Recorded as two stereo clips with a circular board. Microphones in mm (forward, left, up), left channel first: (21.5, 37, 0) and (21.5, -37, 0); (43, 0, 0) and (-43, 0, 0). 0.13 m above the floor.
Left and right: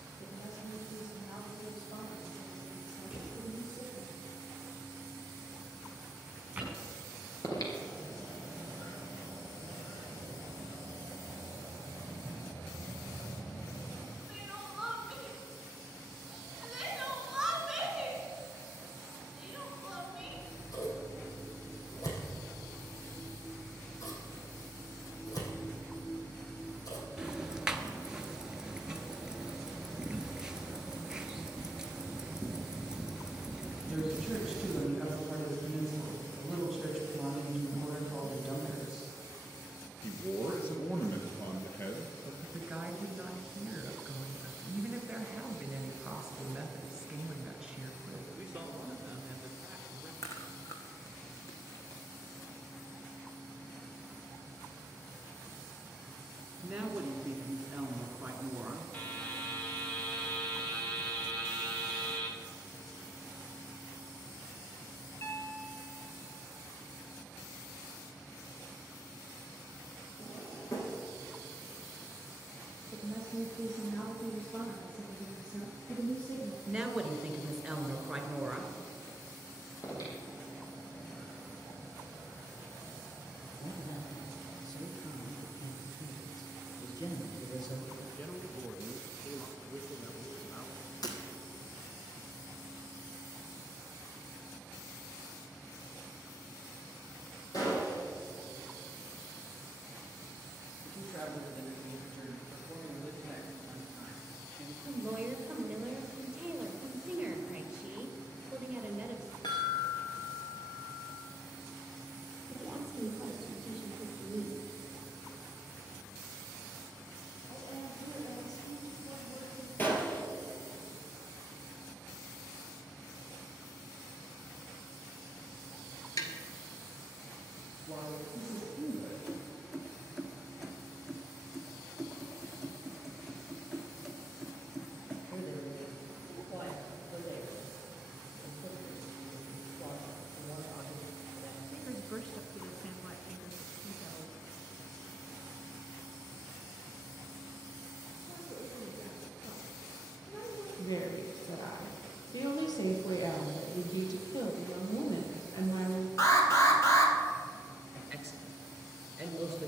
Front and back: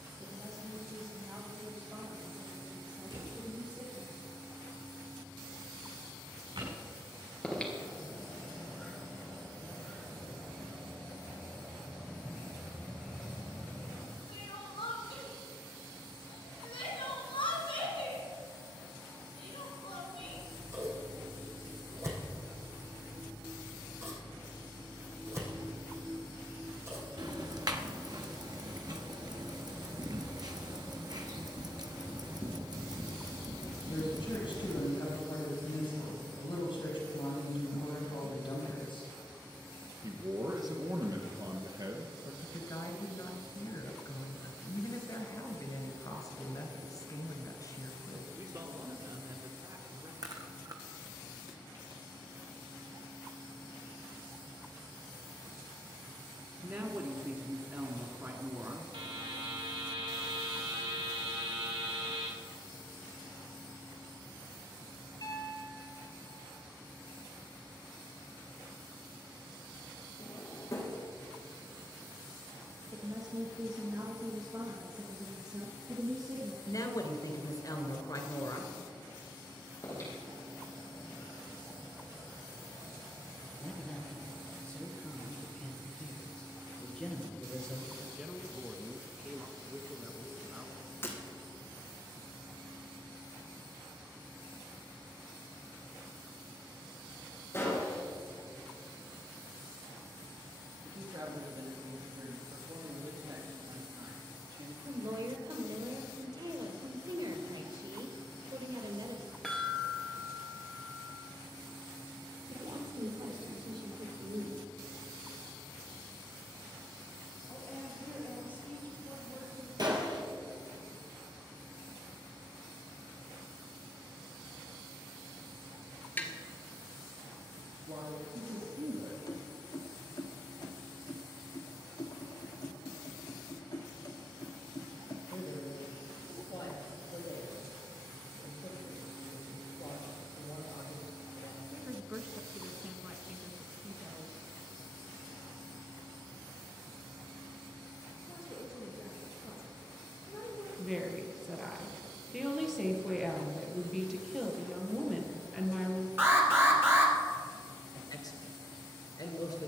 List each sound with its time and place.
0.2 s a woman speaking: 130° left, 3 m; by 4.1 s 100° left, 7.5 m
3.1 s a drawer: 165° right, 5.5 m
7.4 s breathing: 80° left, 3 m
14.3 s crying: 5° right, 3 m
20.2 s scissors: 125° left, 4 m
27.2 s ticking: 170° right, 1.4 m
33.9 s a woman speaking: 10° left, 4.5 m
40.0 s a man speaking: 145° left, 2 m
42.4 s a woman speaking: 15° right, 2 m
48.4 s a man speaking: 160° right, 2.0 m
50.2 s chewing: 135° left, 1.8 m
56.6 s a woman speaking: 150° right, 1.4 m
58.9 s a buzzer: 160° left, 3 m
65.2 s a piano: 40° left, 1.8 m
70.2 s a drawer: 55° left, 3.5 m
72.9 s a woman speaking: 155° left, 2 m
76.7 s a woman speaking: 5° right, 2.0 m
79.8 s breathing: 55° left, 6 m
83.6 s a man speaking: 80° left, 3 m
88.2 s a man speaking: 120° left, 1.3 m
91.0 s breaking glass: 65° left, 2.5 m
97.5 s a gunshot: 60° left, 5 m
100.8 s a man speaking: 165° left, 4 m
104.8 s a woman speaking: 165° right, 2.5 m
109.4 s a chime: 90° left, 3.5 m
112.5 s a woman speaking: straight behind, 4.5 m
117.5 s a woman speaking: 70° left, 3.5 m
119.8 s a gunshot: 150° left, 2.5 m
126.2 s tapping: 65° left, 1.8 m
127.9 s a man speaking: 175° left, 3.5 m
129.3 s keys jangling: straight ahead, 1.4 m
135.3 s a man speaking: 35° left, 4 m
141.7 s a woman speaking: 155° left, 1.0 m
148.2 s a woman speaking: 50° left, 3.5 m
150.8 s a woman speaking: 95° left, 2.5 m
156.2 s an alarm: 120° left, 3 m
157.9 s a man speaking: straight ahead, 2 m